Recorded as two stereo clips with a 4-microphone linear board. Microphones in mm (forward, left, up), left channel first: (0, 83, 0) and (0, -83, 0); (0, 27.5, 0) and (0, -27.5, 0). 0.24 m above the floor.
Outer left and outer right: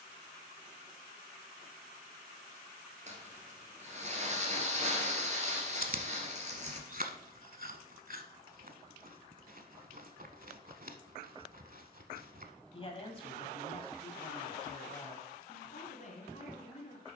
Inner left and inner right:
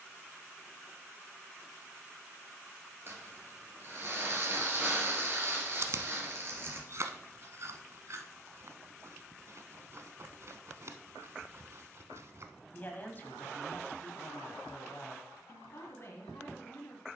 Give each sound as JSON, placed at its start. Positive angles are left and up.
{"t": 3.1, "sound": "crumpling", "side_deg": -45, "distance_m": 2.5}
{"t": 5.8, "sound": "chewing", "side_deg": -60, "distance_m": 0.9}
{"t": 12.7, "sound": "a woman speaking", "side_deg": 35, "distance_m": 1.6}
{"t": 15.5, "sound": "a woman speaking", "side_deg": 45, "distance_m": 1.7}